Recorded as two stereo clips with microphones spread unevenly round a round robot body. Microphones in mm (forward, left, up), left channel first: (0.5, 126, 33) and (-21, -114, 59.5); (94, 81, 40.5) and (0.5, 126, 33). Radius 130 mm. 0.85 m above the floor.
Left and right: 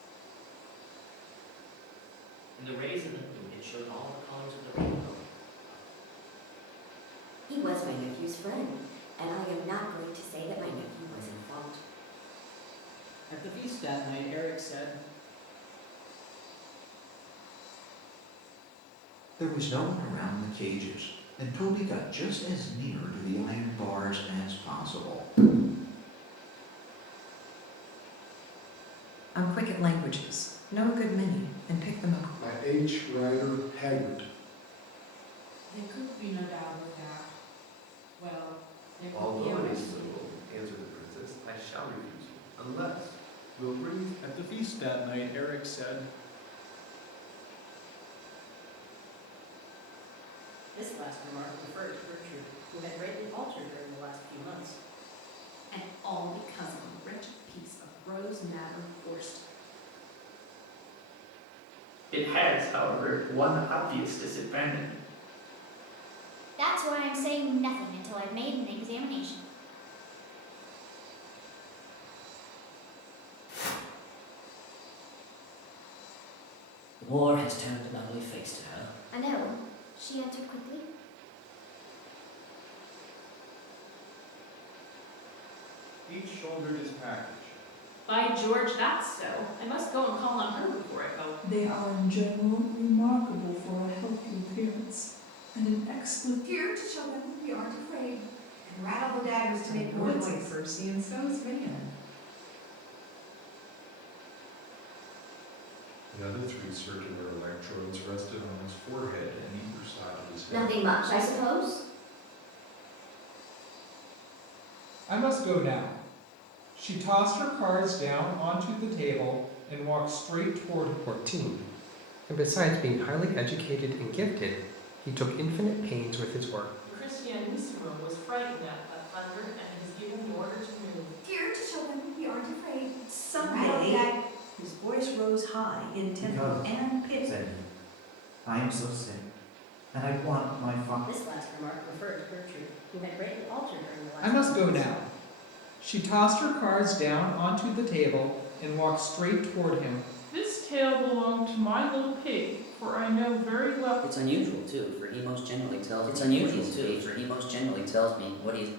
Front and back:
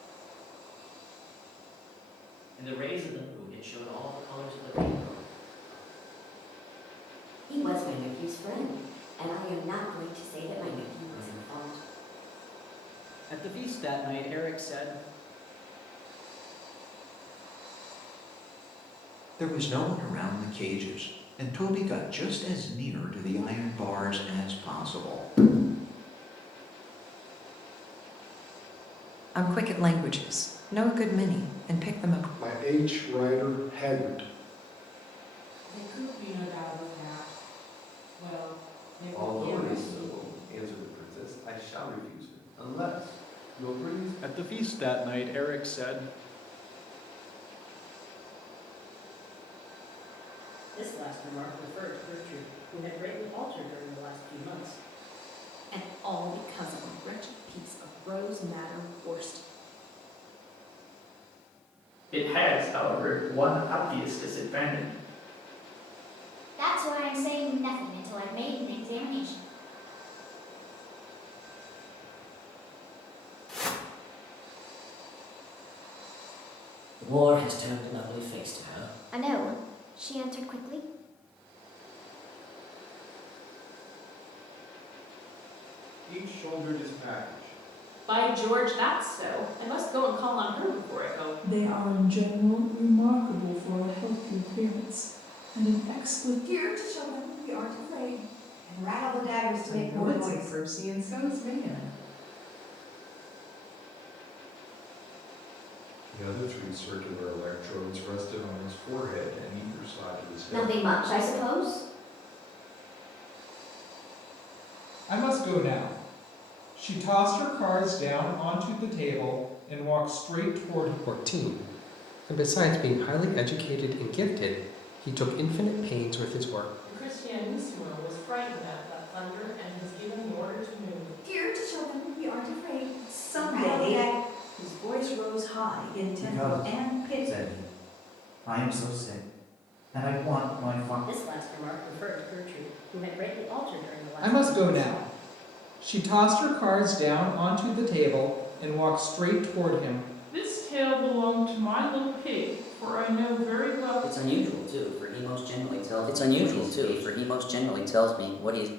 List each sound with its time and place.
2.6 s a man speaking: 110° right, 1.8 m
4.7 s knocking: 90° left, 0.7 m
7.5 s a woman speaking: 130° right, 1.0 m
13.3 s a man speaking: 50° left, 0.7 m
19.4 s a man speaking: 60° left, 0.9 m
25.4 s a thud: 55° left, 1.0 m
29.4 s a woman speaking: 70° left, 0.7 m
32.4 s a man speaking: 80° left, 1.1 m
35.7 s a woman speaking: 145° right, 1.9 m
39.1 s a man speaking: 85° right, 0.9 m
44.2 s a man speaking: 55° left, 0.6 m
50.8 s a woman speaking: 90° right, 1.4 m
55.7 s a woman speaking: 120° left, 1.0 m
62.1 s a man speaking: 110° right, 1.9 m
66.6 s a woman speaking: 155° right, 0.8 m
73.5 s a whoosh: 65° left, 0.8 m
77.0 s a man speaking: 140° left, 1.0 m
79.1 s a woman speaking: 75° left, 0.7 m
86.1 s a man speaking: 175° left, 1.1 m
88.1 s a woman speaking: 110° left, 1.3 m
91.4 s a woman speaking: 130° left, 1.0 m
96.4 s a woman speaking: 100° right, 1.9 m
99.7 s a woman speaking: 130° right, 1.8 m
106.1 s a man speaking: 105° right, 1.5 m
110.5 s a woman speaking: 110° right, 0.8 m
115.1 s a woman speaking: 35° right, 0.6 m
121.1 s a man speaking: 5° right, 0.5 m
126.8 s a woman speaking: 100° right, 1.9 m
131.2 s a woman speaking: 105° right, 1.8 m
133.1 s a woman speaking: 100° right, 1.1 m
136.2 s a man speaking: 100° right, 1.5 m
141.1 s a woman speaking: 130° left, 0.9 m
144.2 s a woman speaking: 130° left, 0.7 m
150.3 s a woman speaking: 170° left, 0.7 m
154.0 s a man speaking: 75° right, 0.5 m
156.1 s a man speaking: 30° left, 0.7 m